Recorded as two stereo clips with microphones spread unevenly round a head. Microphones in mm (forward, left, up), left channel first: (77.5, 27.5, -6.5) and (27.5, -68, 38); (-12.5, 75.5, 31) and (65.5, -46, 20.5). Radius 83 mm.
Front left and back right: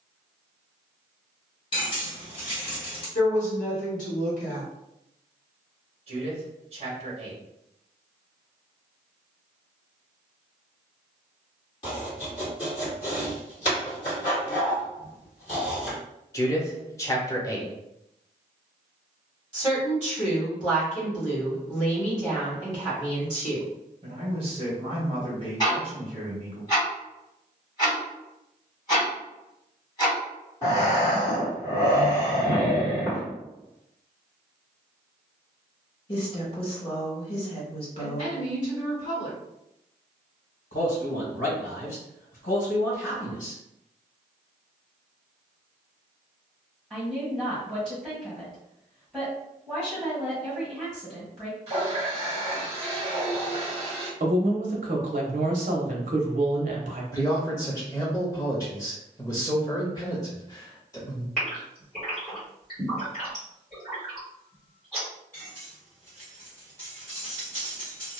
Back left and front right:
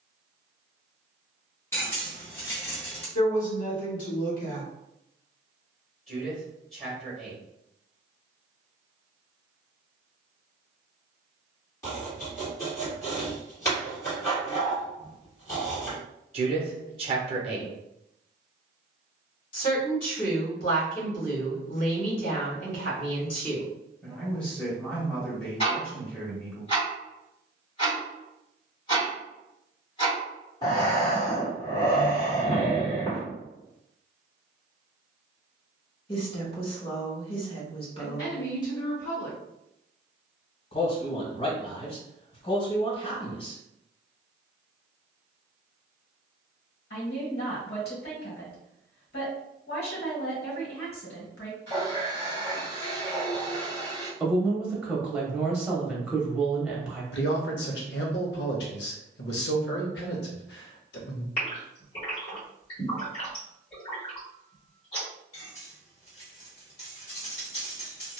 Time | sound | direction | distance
1.7 | cutlery clinking | 100° left | 0.8 m
3.1 | a woman speaking | 90° left | 1.0 m
6.1 | a man speaking | 150° right | 1.2 m
11.8 | chopping | 115° left | 1.3 m
16.3 | a man speaking | 10° right | 0.8 m
19.5 | a woman speaking | 170° left | 1.5 m
24.0 | a man speaking | 155° right | 1.0 m
25.6 | ticking | 140° left | 1.8 m
30.6 | breathing | 150° left | 1.4 m
36.1 | a woman speaking | 120° left | 0.7 m
38.0 | a woman speaking | 145° left | 1.0 m
40.7 | a man speaking | 75° left | 1.3 m
46.9 | a woman speaking | 155° left | 1.2 m
51.7 | a running tap | 170° right | 1.5 m
54.2 | a woman speaking | 140° right | 0.7 m
57.1 | a man speaking | 140° left | 0.6 m
61.4 | a gasp | 170° left | 1.3 m
65.3 | cutlery clinking | 155° left | 1.3 m